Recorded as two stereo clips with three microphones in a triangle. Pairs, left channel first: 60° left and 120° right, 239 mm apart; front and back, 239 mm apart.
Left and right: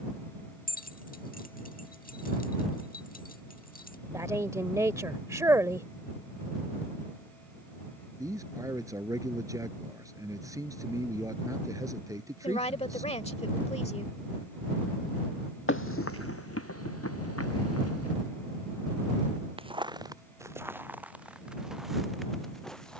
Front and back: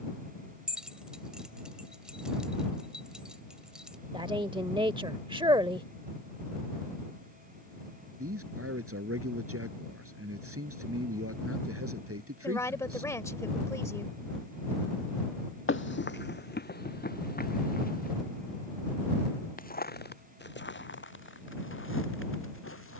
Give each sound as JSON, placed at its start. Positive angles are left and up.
{"t": 0.7, "sound": "keys jangling", "azimuth_deg": 95}
{"t": 4.1, "sound": "a woman speaking", "azimuth_deg": -170}
{"t": 8.2, "sound": "a man speaking", "azimuth_deg": 165}
{"t": 12.4, "sound": "a woman speaking", "azimuth_deg": 65}
{"t": 15.7, "sound": "running footsteps", "azimuth_deg": 30}
{"t": 19.6, "sound": "footsteps", "azimuth_deg": -55}